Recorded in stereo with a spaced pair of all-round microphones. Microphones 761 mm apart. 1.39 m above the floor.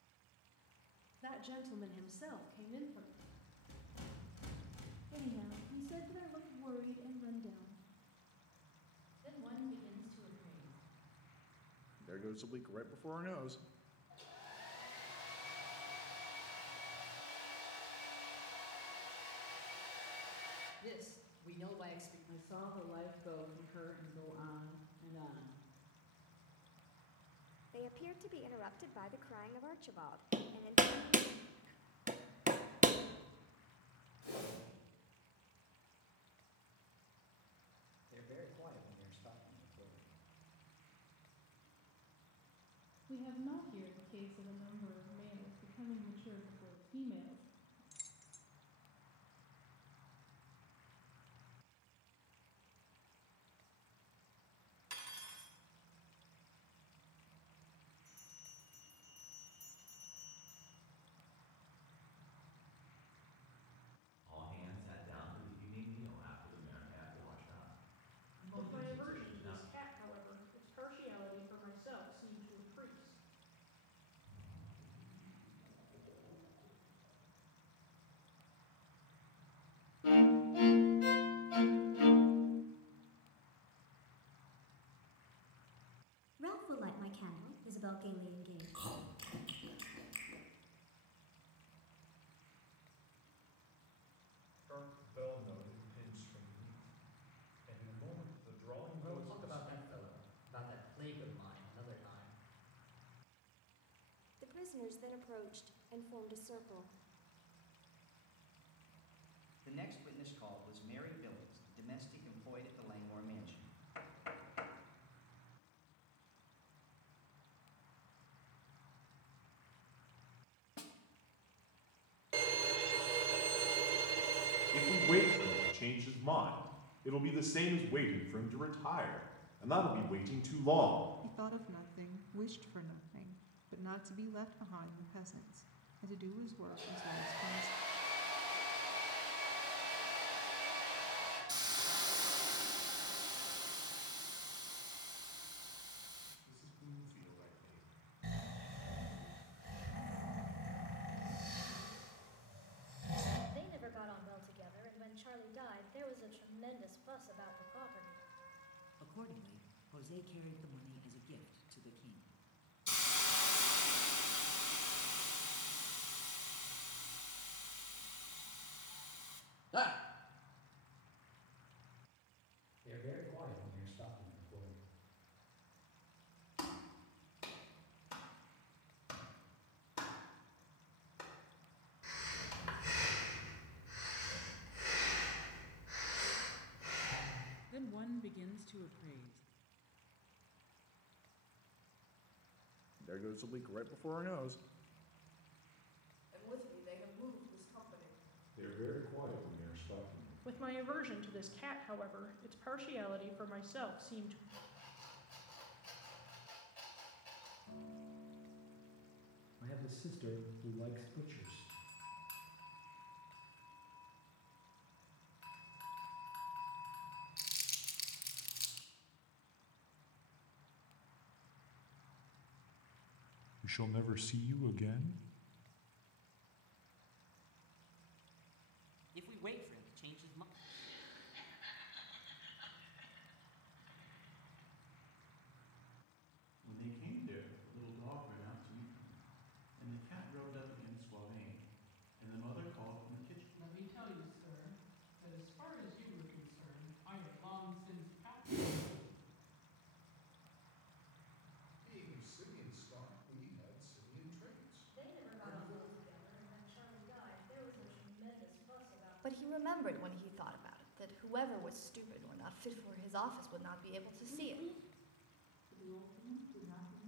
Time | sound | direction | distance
1.2 | a woman speaking | 10° right (ahead or behind) | 1.2 m
3.1 | a rattle | 40° left (ahead or behind) | 2.5 m
5.1 | a woman speaking | 5° right (ahead or behind) | 1.5 m
9.2 | a woman speaking | centre (ahead or behind) | 5.5 m
12.0 | a man speaking | centre (ahead or behind) | 0.9 m
14.1 | a hair dryer | 80° left | 2.0 m
20.8 | a man speaking | 65° left (ahead or behind) | 2 m
22.3 | a woman speaking | 70° left (ahead or behind) | 1.5 m
27.7 | a woman speaking | 75° left (ahead or behind) | 0.8 m
30.3 | hammering | 10° right (ahead or behind) | 0.5 m
34.2 | a whoosh | 50° left (ahead or behind) | 2.5 m
38.1 | a man speaking | 50° left (ahead or behind) | 2.5 m
43.1 | a woman speaking | 5° left (ahead or behind) | 1.4 m
47.9 | keys jangling | centre (ahead or behind) | 0.7 m
54.9 | cutlery clinking | 30° right (ahead or behind) | 1.3 m
58.0 | a bell | 50° left (ahead or behind) | 4 m
64.2 | a man speaking | 20° left (ahead or behind) | 6.5 m
68.6 | a woman speaking | 70° left (ahead or behind) | 2 m
74.2 | a splash | 30° left (ahead or behind) | 6 m
80.0 | a violin | 45° left (ahead or behind) | 0.7 m
86.4 | a woman speaking | 20° right (ahead or behind) | 1.2 m
88.6 | chewing | 5° right (ahead or behind) | 2.5 m
94.7 | a man speaking | 60° left (ahead or behind) | 4.5 m
99.0 | a man speaking | 70° left (ahead or behind) | 3.5 m
104.4 | a woman speaking | 60° right (ahead or behind) | 0.8 m
109.7 | a man speaking | 45° left (ahead or behind) | 1.9 m
114.0 | knocking | 45° left (ahead or behind) | 0.9 m
120.8 | a snare drum | 35° left (ahead or behind) | 1.3 m
122.3 | a violin | 70° right (ahead or behind) | 0.7 m
124.7 | a man speaking | 5° left (ahead or behind) | 1.8 m
131.2 | a woman speaking | 30° right (ahead or behind) | 0.6 m
136.7 | a hair dryer | 20° left (ahead or behind) | 6 m
141.5 | a hiss | 5° right (ahead or behind) | 1.0 m
146.5 | a man speaking | 25° left (ahead or behind) | 2.5 m
148.2 | snoring | 30° right (ahead or behind) | 2.5 m
153.5 | a woman speaking | 55° right (ahead or behind) | 1.0 m
157.3 | a trumpet | 15° left (ahead or behind) | 3.5 m
159.0 | a man speaking | 20° left (ahead or behind) | 1.0 m
162.9 | a hiss | 25° left (ahead or behind) | 0.9 m
169.7 | a shout | 5° left (ahead or behind) | 0.7 m
172.8 | a man speaking | 10° left (ahead or behind) | 6.5 m
176.6 | a clap | 75° left (ahead or behind) | 2.5 m
182.0 | breathing | 60° left (ahead or behind) | 2.5 m
187.7 | a woman speaking | 15° left (ahead or behind) | 0.6 m
193.0 | a man speaking | 5° left (ahead or behind) | 0.6 m
196.3 | a woman speaking | 60° left (ahead or behind) | 3 m
198.6 | a man speaking | 90° left | 1.8 m
200.4 | a woman speaking | centre (ahead or behind) | 1.4 m
204.5 | an alarm clock | 55° left (ahead or behind) | 3.5 m
207.7 | a guitar | 25° left (ahead or behind) | 1.8 m
209.6 | a man speaking | 15° left (ahead or behind) | 1.7 m
211.4 | a doorbell | 40° left (ahead or behind) | 2.5 m
217.4 | crumpling | 10° left (ahead or behind) | 1.1 m
223.6 | a man speaking | 40° left (ahead or behind) | 0.6 m
229.2 | a man speaking | 30° right (ahead or behind) | 0.8 m
230.5 | laughter | 35° left (ahead or behind) | 2.5 m
236.6 | a man speaking | 35° left (ahead or behind) | 2.5 m
243.5 | a woman speaking | 40° left (ahead or behind) | 7.5 m
248.4 | a whoosh | 25° right (ahead or behind) | 3.5 m
251.8 | a man speaking | 85° left | 4.5 m
254.9 | a woman speaking | 85° left | 4.5 m
259.2 | a woman speaking | 65° right (ahead or behind) | 1.0 m
264.3 | a child speaking | 5° left (ahead or behind) | 1.0 m
265.7 | a woman speaking | 20° left (ahead or behind) | 3 m